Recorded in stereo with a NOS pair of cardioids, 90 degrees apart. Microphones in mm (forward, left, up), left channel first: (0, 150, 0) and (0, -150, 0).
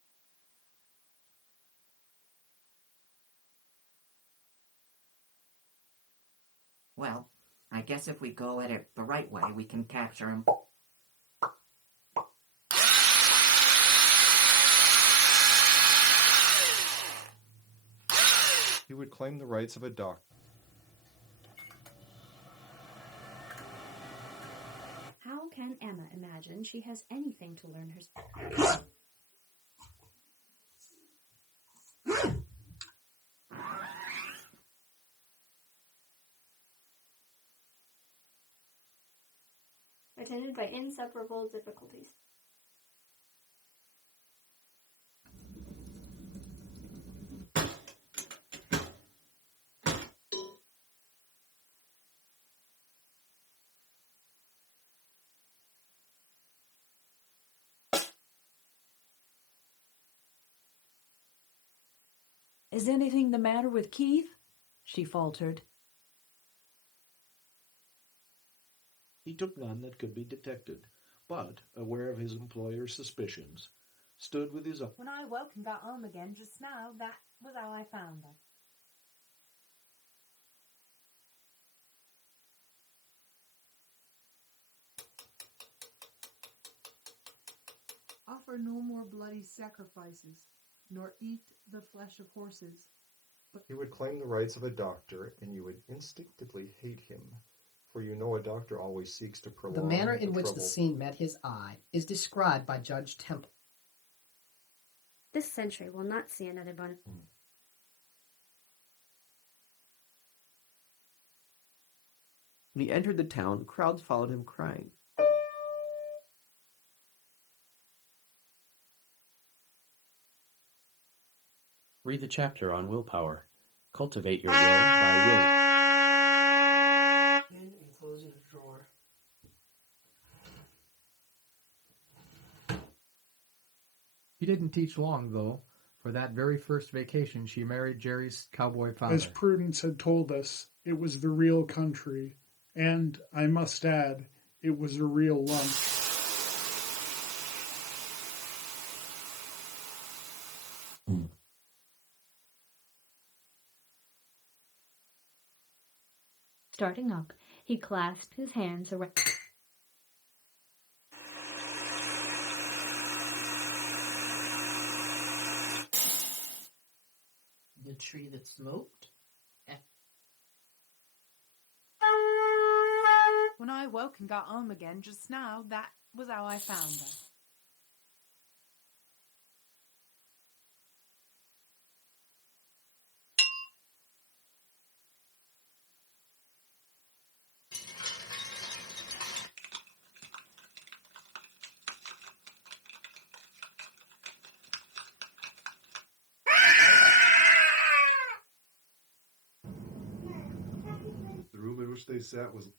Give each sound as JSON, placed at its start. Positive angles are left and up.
{"t": 7.0, "sound": "a man speaking", "azimuth_deg": -60, "distance_m": 0.9}
{"t": 9.4, "sound": "a pop", "azimuth_deg": -65, "distance_m": 1.5}
{"t": 12.7, "sound": "a drill", "azimuth_deg": -65, "distance_m": 0.7}
{"t": 18.9, "sound": "a man speaking", "azimuth_deg": 0, "distance_m": 0.6}
{"t": 20.3, "sound": "a microwave", "azimuth_deg": 0, "distance_m": 1.5}
{"t": 25.2, "sound": "a woman speaking", "azimuth_deg": -30, "distance_m": 0.9}
{"t": 28.2, "sound": "a zipper", "azimuth_deg": -10, "distance_m": 1.2}
{"t": 33.5, "sound": "a zipper", "azimuth_deg": -50, "distance_m": 0.8}
{"t": 40.2, "sound": "a woman speaking", "azimuth_deg": 10, "distance_m": 1.5}
{"t": 45.2, "sound": "a crack", "azimuth_deg": -35, "distance_m": 1.4}
{"t": 47.5, "sound": "a door slam", "azimuth_deg": -40, "distance_m": 1.0}
{"t": 50.3, "sound": "a cowbell", "azimuth_deg": 5, "distance_m": 1.2}
{"t": 57.9, "sound": "a snare drum", "azimuth_deg": 0, "distance_m": 1.5}
{"t": 62.7, "sound": "a woman speaking", "azimuth_deg": 65, "distance_m": 0.6}
{"t": 69.3, "sound": "a man speaking", "azimuth_deg": -5, "distance_m": 1.1}
{"t": 75.0, "sound": "a woman speaking", "azimuth_deg": -5, "distance_m": 1.6}
{"t": 85.0, "sound": "ticking", "azimuth_deg": 0, "distance_m": 1.6}
{"t": 88.3, "sound": "a woman speaking", "azimuth_deg": -55, "distance_m": 0.9}
{"t": 93.7, "sound": "a man speaking", "azimuth_deg": -15, "distance_m": 1.3}
{"t": 99.7, "sound": "a man speaking", "azimuth_deg": 55, "distance_m": 0.9}
{"t": 105.3, "sound": "a woman speaking", "azimuth_deg": 35, "distance_m": 0.6}
{"t": 107.0, "sound": "breathing", "azimuth_deg": -5, "distance_m": 1.3}
{"t": 112.8, "sound": "a man speaking", "azimuth_deg": 70, "distance_m": 0.5}
{"t": 115.2, "sound": "a piano", "azimuth_deg": 25, "distance_m": 0.7}
{"t": 122.0, "sound": "a man speaking", "azimuth_deg": -20, "distance_m": 0.6}
{"t": 124.5, "sound": "a trumpet", "azimuth_deg": -10, "distance_m": 0.8}
{"t": 127.5, "sound": "a drawer", "azimuth_deg": -65, "distance_m": 1.7}
{"t": 134.4, "sound": "a man speaking", "azimuth_deg": -60, "distance_m": 0.5}
{"t": 139.1, "sound": "a man speaking", "azimuth_deg": 35, "distance_m": 0.6}
{"t": 145.5, "sound": "a hiss", "azimuth_deg": -70, "distance_m": 0.6}
{"t": 151.1, "sound": "breathing", "azimuth_deg": -20, "distance_m": 0.7}
{"t": 156.7, "sound": "a woman speaking", "azimuth_deg": 5, "distance_m": 0.8}
{"t": 159.2, "sound": "a clink", "azimuth_deg": 60, "distance_m": 0.7}
{"t": 161.1, "sound": "a hair dryer", "azimuth_deg": -10, "distance_m": 0.9}
{"t": 165.9, "sound": "frying", "azimuth_deg": -40, "distance_m": 1.1}
{"t": 167.8, "sound": "a woman speaking", "azimuth_deg": -40, "distance_m": 1.4}
{"t": 172.0, "sound": "a flute", "azimuth_deg": 40, "distance_m": 0.8}
{"t": 173.6, "sound": "a woman speaking", "azimuth_deg": 70, "distance_m": 0.6}
{"t": 176.5, "sound": "a rattle", "azimuth_deg": 20, "distance_m": 0.7}
{"t": 183.4, "sound": "a bell", "azimuth_deg": -50, "distance_m": 1.5}
{"t": 187.7, "sound": "a chime", "azimuth_deg": 15, "distance_m": 1.0}
{"t": 189.6, "sound": "keys jangling", "azimuth_deg": -40, "distance_m": 0.7}
{"t": 196.5, "sound": "a scream", "azimuth_deg": -25, "distance_m": 1.1}
{"t": 199.6, "sound": "a child speaking", "azimuth_deg": -25, "distance_m": 0.6}
{"t": 201.5, "sound": "a man speaking", "azimuth_deg": -40, "distance_m": 1.2}